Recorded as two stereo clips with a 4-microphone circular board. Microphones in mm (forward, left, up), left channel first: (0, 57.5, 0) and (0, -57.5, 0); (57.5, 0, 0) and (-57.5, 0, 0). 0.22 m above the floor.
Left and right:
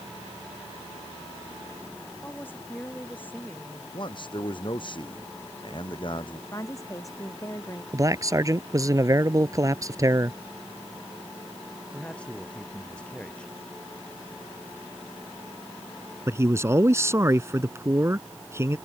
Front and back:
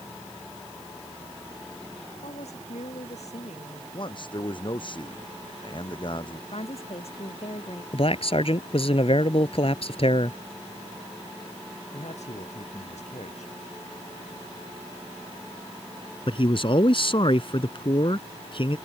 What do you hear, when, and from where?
2.2 s a woman speaking: 20° left; by 3.8 s 15° left
3.9 s a man speaking: 45° left
6.5 s a woman speaking: 30° left
7.9 s a man speaking: 30° right
11.9 s a man speaking: 10° left
16.3 s a man speaking: 30° right